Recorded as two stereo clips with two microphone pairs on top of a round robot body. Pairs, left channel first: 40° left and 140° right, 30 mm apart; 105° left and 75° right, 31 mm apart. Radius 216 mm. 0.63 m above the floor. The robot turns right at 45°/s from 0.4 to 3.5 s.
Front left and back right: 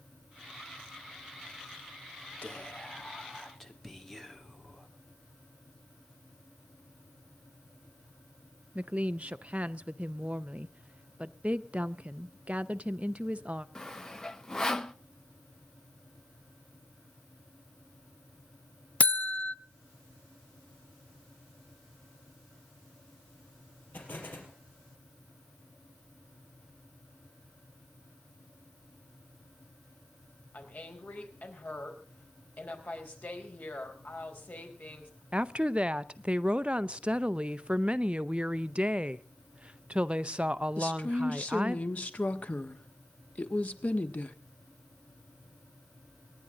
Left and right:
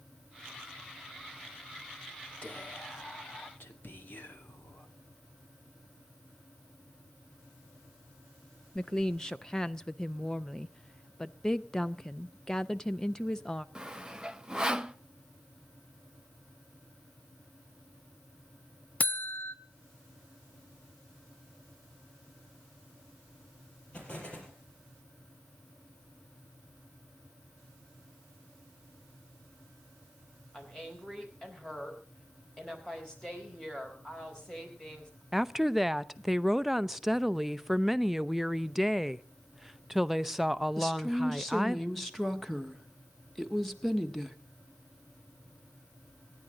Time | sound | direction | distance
2.4 | whispering | 70° left | 2 m
8.8 | a woman speaking | 175° right | 0.7 m
13.8 | sawing | 20° right | 0.8 m
19.0 | a buzzer | 75° left | 0.5 m
23.9 | an explosion | 55° left | 4 m
30.5 | a woman speaking | 35° left | 4.5 m
35.3 | a woman speaking | 130° right | 0.9 m
40.8 | a woman speaking | 20° left | 1.7 m